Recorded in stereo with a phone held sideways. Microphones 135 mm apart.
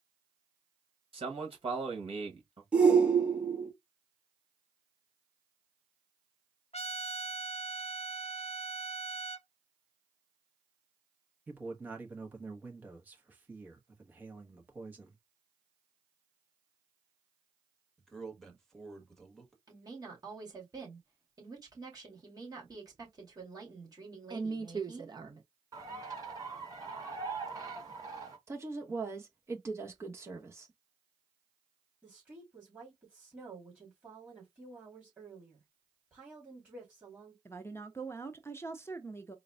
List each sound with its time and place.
1.1 s a man speaking: 45° right (ahead or behind), 1.6 m
2.7 s a shout: 10° right (ahead or behind), 1.8 m
6.7 s a trumpet: 55° left (ahead or behind), 0.5 m
11.5 s a man speaking: 15° right (ahead or behind), 1.1 m
18.0 s a man speaking: 5° left (ahead or behind), 1.6 m
19.7 s a woman speaking: 30° right (ahead or behind), 2 m
24.3 s a woman speaking: 35° right (ahead or behind), 1.1 m
25.7 s a bird: 25° right (ahead or behind), 1.8 m
28.5 s a woman speaking: 20° right (ahead or behind), 1.3 m
32.0 s a woman speaking: 10° right (ahead or behind), 2.5 m
37.5 s a woman speaking: 20° left (ahead or behind), 0.6 m